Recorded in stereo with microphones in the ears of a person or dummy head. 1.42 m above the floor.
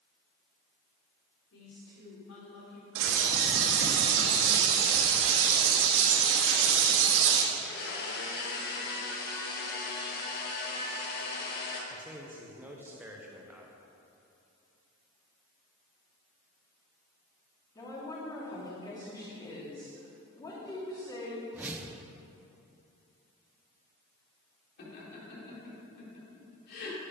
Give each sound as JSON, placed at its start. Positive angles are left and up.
{"t": 1.5, "sound": "a woman speaking", "side_deg": 75, "distance_m": 4.0}
{"t": 3.0, "sound": "a bird", "side_deg": -75, "distance_m": 1.7}
{"t": 7.5, "sound": "a blender", "side_deg": 55, "distance_m": 1.8}
{"t": 11.9, "sound": "a man speaking", "side_deg": -10, "distance_m": 1.0}
{"t": 17.8, "sound": "a woman speaking", "side_deg": 20, "distance_m": 2.5}
{"t": 21.5, "sound": "a whoosh", "side_deg": -10, "distance_m": 0.8}
{"t": 24.8, "sound": "laughter", "side_deg": 55, "distance_m": 4.0}